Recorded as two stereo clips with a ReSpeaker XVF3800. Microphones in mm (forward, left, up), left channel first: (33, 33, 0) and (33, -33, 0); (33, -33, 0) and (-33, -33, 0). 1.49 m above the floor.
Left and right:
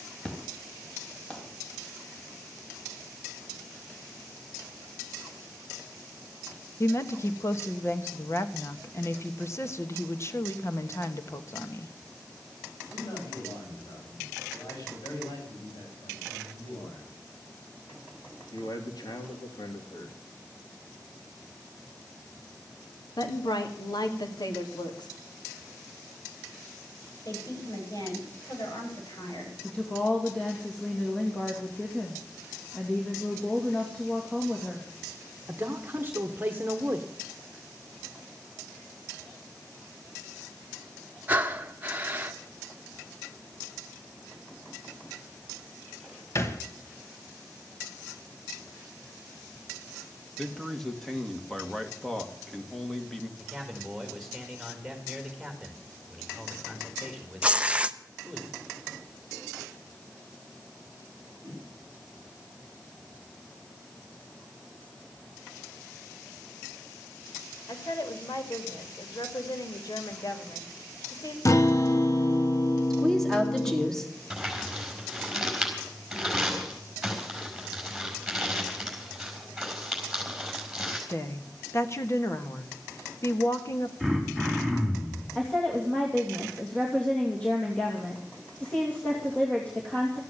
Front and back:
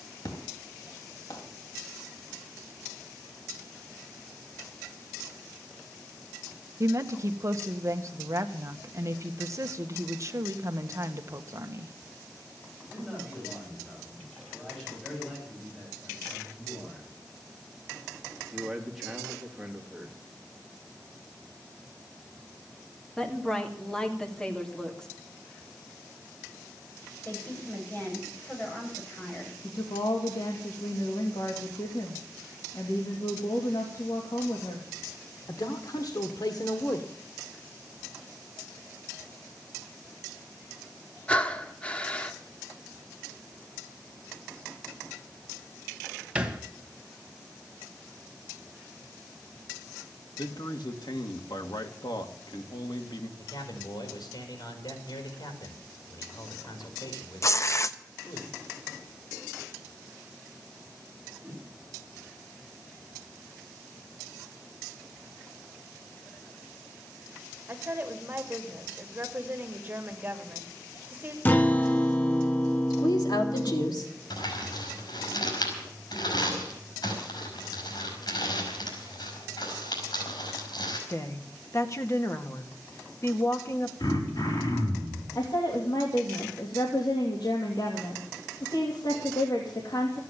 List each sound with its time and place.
0.2 s an explosion: 20° left, 3 m
6.8 s a woman speaking: 135° left, 1.3 m
12.9 s a man speaking: 80° left, 8.5 m
18.5 s a man speaking: 95° left, 3 m
23.2 s a woman speaking: 80° left, 2.5 m
27.2 s a woman speaking: 60° left, 8.5 m
29.6 s a woman speaking: 15° left, 2.5 m
35.5 s a man speaking: 30° right, 1.3 m
41.3 s breathing: 55° right, 1.2 m
46.4 s a thud: 115° left, 1.8 m
50.4 s a man speaking: 5° left, 1.8 m
53.4 s a man speaking: straight ahead, 5 m
57.4 s tearing paper: 25° right, 0.7 m
61.4 s a whoosh: 80° left, 7 m
67.7 s a woman speaking: 115° left, 2.5 m
71.5 s a guitar: 60° left, 1.5 m
72.9 s a woman speaking: 5° left, 3 m
74.3 s crumpling: 5° right, 6 m
81.1 s a woman speaking: 40° left, 1.7 m
84.0 s throat clearing: 10° left, 4 m
85.3 s a woman speaking: 15° left, 3 m